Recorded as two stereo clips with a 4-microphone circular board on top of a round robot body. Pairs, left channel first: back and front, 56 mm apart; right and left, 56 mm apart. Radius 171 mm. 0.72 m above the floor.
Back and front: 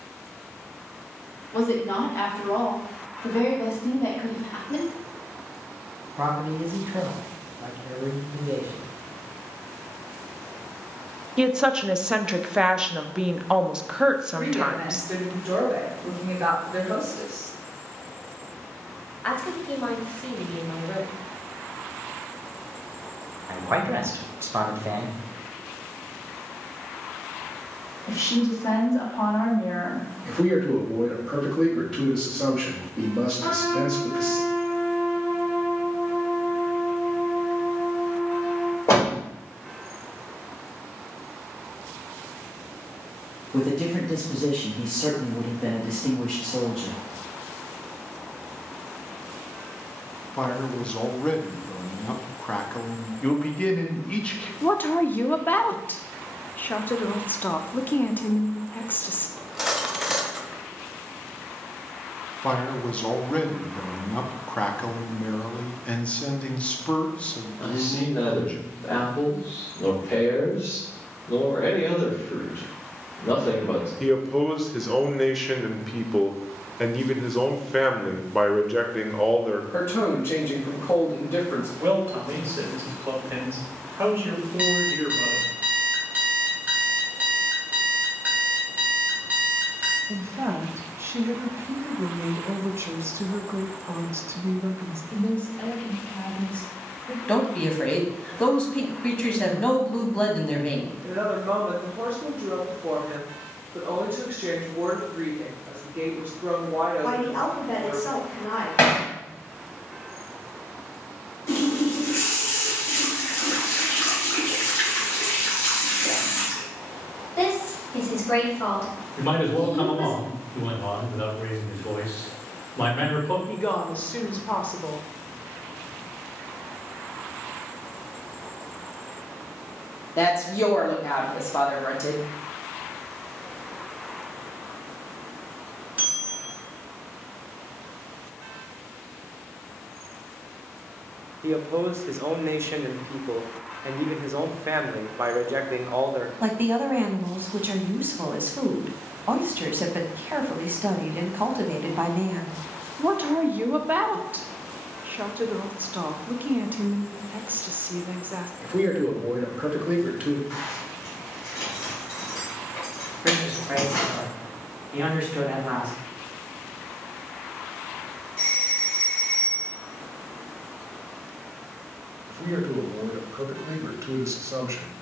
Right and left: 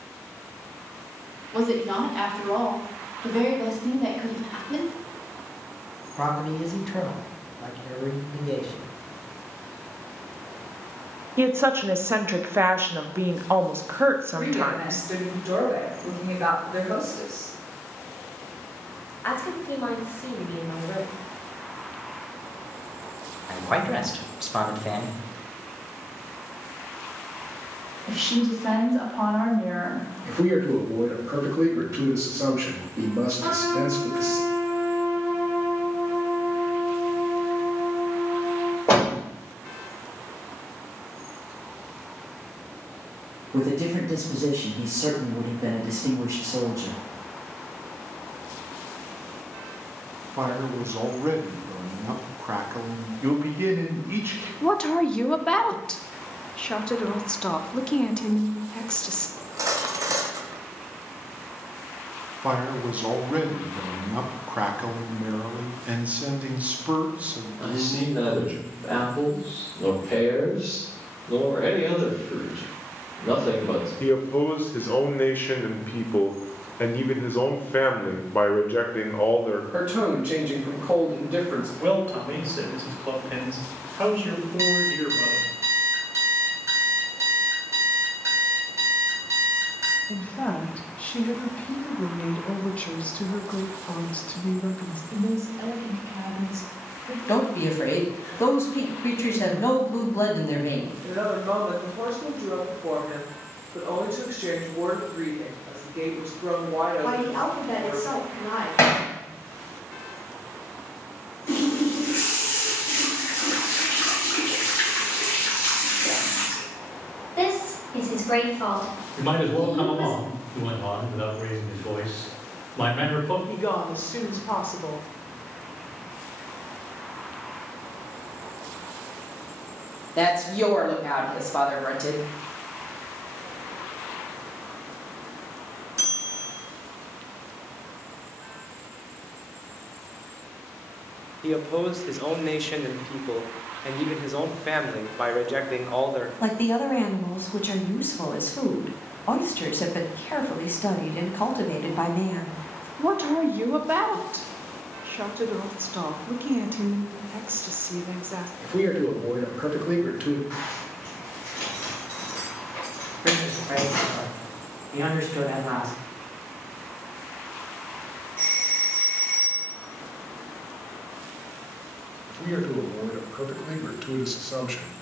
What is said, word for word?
Was it not, after all, the very best thing that could have happened? Property is eternal, like every negation. He had such an eccentric fashion of being almost curt sometimes. Three stood in the doorway, looking about for their hostess. Ask him if he minds seeing me in my room. I'm quite dressed, responded Fanny. If she descends upon our mirror. If we are to avoid a perfectly gratuitous assumption, we must dispense with the... With a different disposition, he certainly would have been a distinguished soldier. Fire was already burning up, crackling. You'll begin in each... What are you about? Shouted Rostov, looking at him in ecstasy. Fire was already burning up, crackling merrily, and sending spurts of blue. I see neither apples, nor pears, nor any other fruit. Nothing but... He opposed his own nation and people, and even his own family, by rejecting all their... Her tone changing from cold indifference. Well, Tommy, said Missus Clubpins, how's your poor dear mother? In fact, she had repeatedly made overtures to her great aunt to be reconciled in those elegant cabins. Don't be afraid. Those pink creatures have no blue blood in their veins. In another moment, the horseman drew up before him, but only to exchange a word of greeting as the gate was thrown wide open. Why, the alphabet itself connived. This is his great fault. You might as well come along, he went on without raising his voice. My men are put... Be gone as soon as possible. That's your lookout, his father grunted. He opposed his own nation and people, and even his own family, by rejecting all their... Like the other animals which are useful as food, oysters have been carefully studied and cultivated by man. What are you about? Shouted Rostov, looking at him in ecstasy of anxiety. If we are to avoid a perfectly gratuitous... Princess praised him. He understood at last. If we are to avoid a perfectly gratuitous assumption,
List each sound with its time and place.
1.5 s a woman speaking: straight behind, 1.5 m
6.2 s a man speaking: 5° right, 1.1 m
11.4 s a woman speaking: 70° left, 0.5 m
14.3 s a woman speaking: 60° left, 2.5 m
19.2 s a woman speaking: 125° right, 1.2 m
23.5 s a man speaking: 10° left, 0.9 m
28.1 s a woman speaking: straight behind, 1.3 m
30.2 s a man speaking: 80° left, 1.1 m
33.4 s a trumpet: 140° left, 1.4 m
38.9 s a door slam: 160° right, 2.5 m
43.5 s a man speaking: 95° left, 0.9 m
50.3 s a man speaking: 115° left, 0.6 m
53.2 s a man speaking: 115° left, 1.0 m
54.6 s a woman speaking: 155° right, 0.6 m
59.4 s cutlery clinking: 85° left, 0.5 m
62.4 s a man speaking: 130° left, 0.8 m
67.6 s a man speaking: 170° right, 1.2 m
74.0 s a man speaking: 90° right, 0.7 m
79.7 s a man speaking: 155° left, 1.1 m
81.8 s a man speaking: 40° left, 1.6 m
84.6 s an alarm clock: 60° left, 0.8 m
90.1 s a woman speaking: 25° right, 0.6 m
95.1 s a woman speaking: 115° left, 1.2 m
97.3 s a woman speaking: 120° right, 1.1 m
101.0 s a woman speaking: 50° left, 0.9 m
107.0 s a woman speaking: 150° right, 1.7 m
108.8 s hammering: 135° right, 1.2 m
111.5 s a running tap: 145° right, 1.5 m
117.4 s a woman speaking: 145° right, 2.0 m
119.2 s a man speaking: 160° right, 1.6 m
123.5 s a woman speaking: 130° right, 0.9 m
130.2 s a woman speaking: 160° right, 0.8 m
136.0 s a bell: 60° left, 0.9 m
141.4 s a man speaking: 5° left, 0.6 m
146.4 s a woman speaking: 45° right, 0.7 m
153.0 s a woman speaking: 50° left, 0.6 m
158.6 s a man speaking: 40° left, 1.1 m
160.5 s a zipper: 155° right, 1.2 m
163.2 s a man speaking: 60° left, 1.4 m
168.4 s a doorbell: 135° right, 1.7 m
172.3 s a man speaking: 5° left, 0.8 m